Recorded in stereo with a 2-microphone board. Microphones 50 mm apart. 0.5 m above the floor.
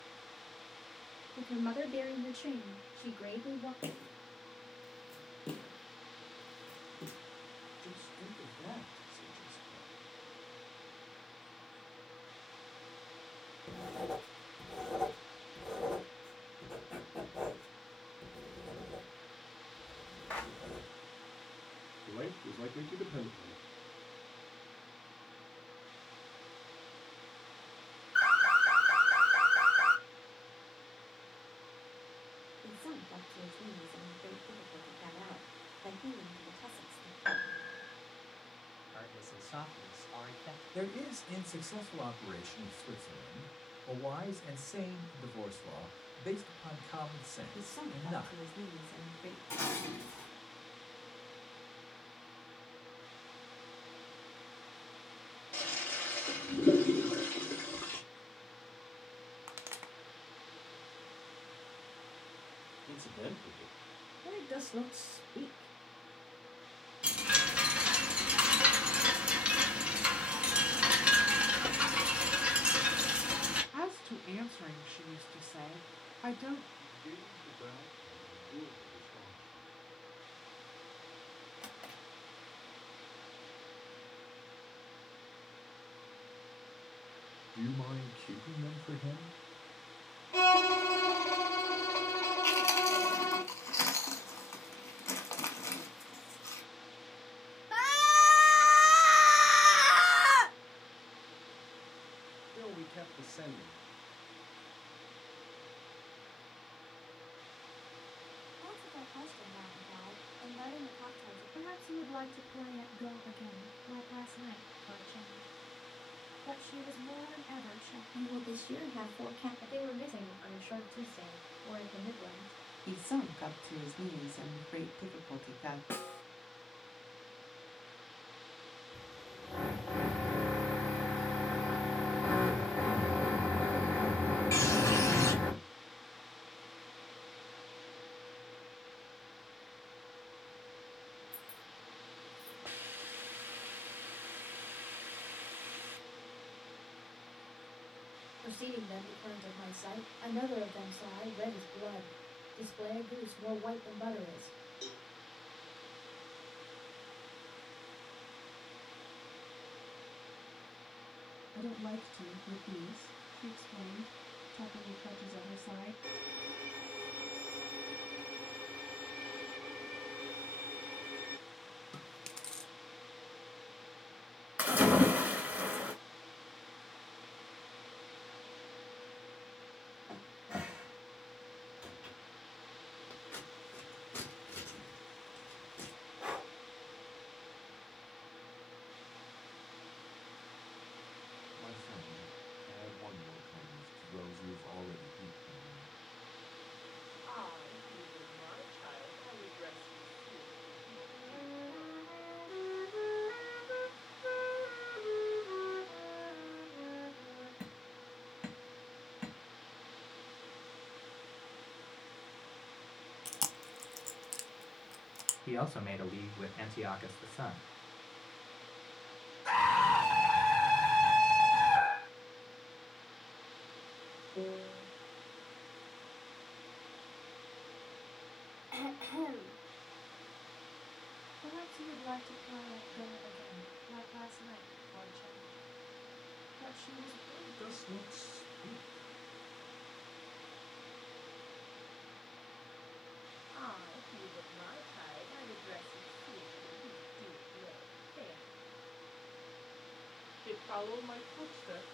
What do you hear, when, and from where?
1.4 s a woman speaking: 30° right (ahead or behind), 1.1 m; by 3.7 s 40° left (ahead or behind), 1.2 m
3.8 s footsteps: 45° right (ahead or behind), 1.1 m; by 7.2 s 55° left (ahead or behind), 1.5 m
7.8 s a man speaking: centre (ahead or behind), 1.9 m
13.7 s writing: 5° left (ahead or behind), 1.8 m
20.3 s a clap: 25° left (ahead or behind), 1.8 m
22.1 s a man speaking: 5° right (ahead or behind), 2.5 m
28.1 s an alarm: 5° right (ahead or behind), 3.5 m
32.6 s a woman speaking: 5° right (ahead or behind), 1.7 m
37.2 s a piano: 5° right (ahead or behind), 2 m
38.9 s a man speaking: centre (ahead or behind), 0.8 m
40.7 s a man speaking: 5° left (ahead or behind), 1.3 m
47.5 s a woman speaking: 25° left (ahead or behind), 1.9 m
49.5 s dishes clattering: 55° left (ahead or behind), 1.7 m
55.5 s a toilet flushing: 40° left (ahead or behind), 1.3 m
59.5 s a pop: 50° right (ahead or behind), 0.6 m
62.9 s a man speaking: 40° left (ahead or behind), 1.9 m
64.2 s a woman speaking: 20° right (ahead or behind), 0.7 m
67.0 s a chime: 20° right (ahead or behind), 0.8 m
73.7 s a woman speaking: 20° right (ahead or behind), 0.7 m
76.8 s a man speaking: 20° right (ahead or behind), 1.5 m
81.6 s a drawer: 15° right (ahead or behind), 0.9 m
87.5 s a man speaking: 15° left (ahead or behind), 0.7 m
90.3 s a violin: 65° left (ahead or behind), 0.6 m
92.4 s chewing: 65° left (ahead or behind), 0.9 m
97.7 s a shout: 5° right (ahead or behind), 0.7 m
102.5 s a man speaking: 10° left (ahead or behind), 0.7 m
108.6 s a woman speaking: 50° right (ahead or behind), 1.3 m
111.5 s a woman speaking: 40° left (ahead or behind), 2.5 m
118.1 s a woman speaking: 30° right (ahead or behind), 1.2 m
119.6 s a woman speaking: 25° left (ahead or behind), 2 m
122.9 s a woman speaking: 40° left (ahead or behind), 1.1 m
125.9 s a snare drum: 45° left (ahead or behind), 0.5 m
128.9 s a drill: 25° left (ahead or behind), 3 m
134.5 s a bird: 75° left (ahead or behind), 1.4 m
141.3 s keys jangling: 10° right (ahead or behind), 1.4 m
142.7 s a hiss: 40° right (ahead or behind), 0.7 m
148.4 s a woman speaking: 35° right (ahead or behind), 1.4 m
154.8 s a cowbell: 10° left (ahead or behind), 1.7 m
161.6 s a woman speaking: 40° left (ahead or behind), 2.5 m
166.0 s a violin: 25° right (ahead or behind), 1.7 m
171.9 s chewing: 15° left (ahead or behind), 0.6 m
174.6 s a splash: 30° right (ahead or behind), 1.3 m
180.1 s a cupboard door: 20° right (ahead or behind), 0.9 m
183.1 s scissors: 40° left (ahead or behind), 1.5 m
186.2 s breathing: 20° right (ahead or behind), 0.7 m
191.6 s a man speaking: centre (ahead or behind), 0.9 m
197.2 s a woman speaking: 5° right (ahead or behind), 1.9 m
200.9 s a flute: 35° left (ahead or behind), 3 m
207.6 s hammering: 10° right (ahead or behind), 2.5 m
213.2 s chewing: 5° left (ahead or behind), 0.6 m
215.5 s a man speaking: 10° left (ahead or behind), 0.9 m
219.4 s a scream: 10° left (ahead or behind), 1.7 m
224.3 s a piano: 15° right (ahead or behind), 0.7 m
228.7 s throat clearing: 50° right (ahead or behind), 0.9 m
231.4 s a woman speaking: 10° right (ahead or behind), 1.1 m
237.3 s a woman speaking: 5° right (ahead or behind), 3 m
243.5 s a woman speaking: 5° right (ahead or behind), 3 m
250.4 s a woman speaking: 10° left (ahead or behind), 1.5 m